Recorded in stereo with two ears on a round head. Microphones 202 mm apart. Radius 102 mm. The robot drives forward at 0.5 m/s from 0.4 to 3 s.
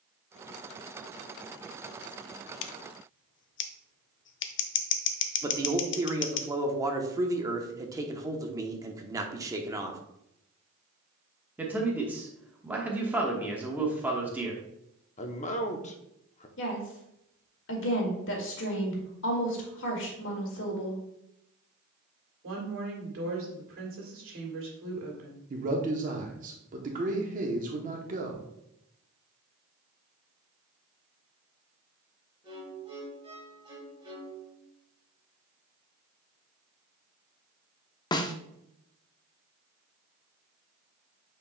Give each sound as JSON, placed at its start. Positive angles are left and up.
{"t": 2.6, "sound": "scissors", "side_deg": 65, "distance_m": 0.6}
{"t": 5.4, "sound": "a man speaking", "side_deg": -15, "distance_m": 0.9}
{"t": 11.6, "sound": "a man speaking", "side_deg": -5, "distance_m": 1.1}
{"t": 15.2, "sound": "a man speaking", "side_deg": 35, "distance_m": 0.8}
{"t": 16.6, "sound": "a woman speaking", "side_deg": 60, "distance_m": 1.9}
{"t": 22.4, "sound": "a woman speaking", "side_deg": -60, "distance_m": 2.5}
{"t": 25.5, "sound": "a man speaking", "side_deg": -35, "distance_m": 0.9}
{"t": 32.4, "sound": "a violin", "side_deg": -20, "distance_m": 2.0}
{"t": 38.1, "sound": "a snare drum", "side_deg": 20, "distance_m": 0.5}